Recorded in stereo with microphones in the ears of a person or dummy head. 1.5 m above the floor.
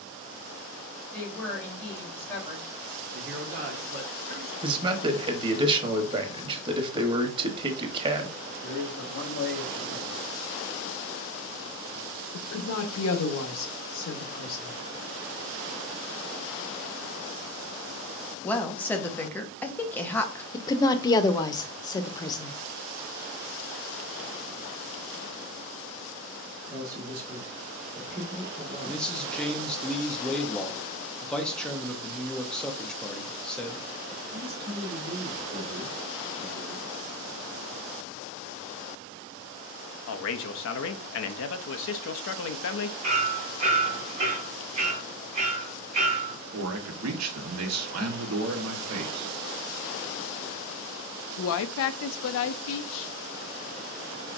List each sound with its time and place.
1.1 s a woman speaking: 10° left (ahead or behind), 3.5 m
3.1 s a man speaking: 45° right (ahead or behind), 1.5 m
4.6 s a man speaking: 30° right (ahead or behind), 1.1 m
8.6 s a man speaking: 60° left (ahead or behind), 1.6 m
12.3 s a woman speaking: 80° left, 1.2 m
18.4 s a woman speaking: 10° left (ahead or behind), 0.9 m
20.5 s a woman speaking: 20° left (ahead or behind), 0.6 m
26.7 s a man speaking: 45° right (ahead or behind), 3 m
28.9 s a man speaking: 5° left (ahead or behind), 0.8 m
34.3 s a man speaking: 50° right (ahead or behind), 1.8 m
40.1 s a man speaking: 65° left (ahead or behind), 0.6 m
43.0 s hammering: 35° right (ahead or behind), 3 m
46.5 s a man speaking: 80° right, 1.1 m
51.4 s a woman speaking: 75° left (ahead or behind), 0.6 m